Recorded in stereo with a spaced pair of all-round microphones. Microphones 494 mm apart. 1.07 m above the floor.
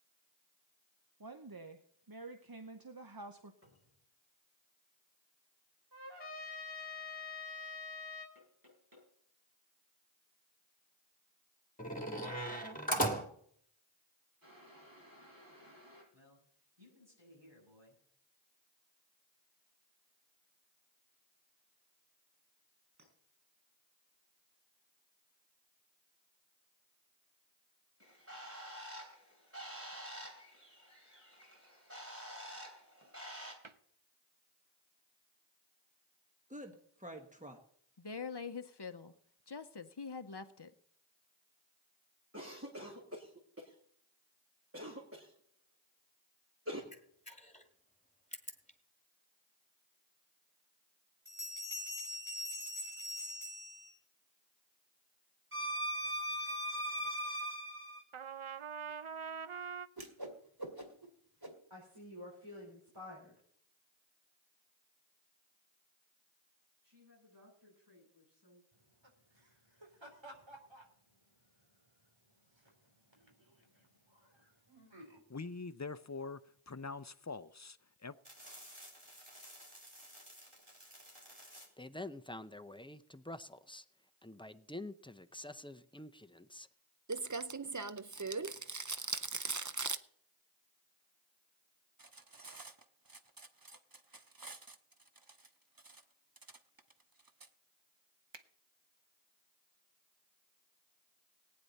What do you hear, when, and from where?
1.2 s a woman speaking: 45° right (ahead or behind), 0.8 m
3.6 s a cupboard door: 30° right (ahead or behind), 3 m
5.9 s a trumpet: 55° right (ahead or behind), 4 m
8.3 s knocking: 40° right (ahead or behind), 9.5 m
11.8 s a door slam: 15° left (ahead or behind), 2.0 m
14.4 s boiling: 40° right (ahead or behind), 8 m
16.1 s a man speaking: 60° right (ahead or behind), 7.5 m
23.0 s a clink: 35° right (ahead or behind), 5.5 m
28.0 s a bird: 30° right (ahead or behind), 3 m
33.6 s a cupboard door: 70° right (ahead or behind), 0.9 m
36.5 s a woman speaking: 15° right (ahead or behind), 1.3 m
38.0 s a woman speaking: 55° left (ahead or behind), 0.7 m
42.3 s a cough: 25° right (ahead or behind), 2 m
46.9 s a camera shutter: 15° left (ahead or behind), 1.8 m
51.2 s a bell: 65° right (ahead or behind), 6.5 m
55.5 s a violin: 85° right, 2.5 m
58.1 s a trumpet: 75° right (ahead or behind), 0.6 m
60.0 s a whoosh: 50° right (ahead or behind), 2.0 m
61.7 s a woman speaking: 70° right (ahead or behind), 4.5 m
66.8 s a woman speaking: 40° right (ahead or behind), 9 m
68.7 s laughter: 60° right (ahead or behind), 3.5 m
75.3 s a man speaking: 35° left (ahead or behind), 0.5 m
78.2 s frying: 75° right (ahead or behind), 4 m
81.8 s a man speaking: 10° left (ahead or behind), 0.6 m
87.1 s crumpling: 40° right (ahead or behind), 0.6 m
92.0 s cutlery clinking: 45° right (ahead or behind), 0.9 m
98.3 s a finger snap: 60° right (ahead or behind), 0.9 m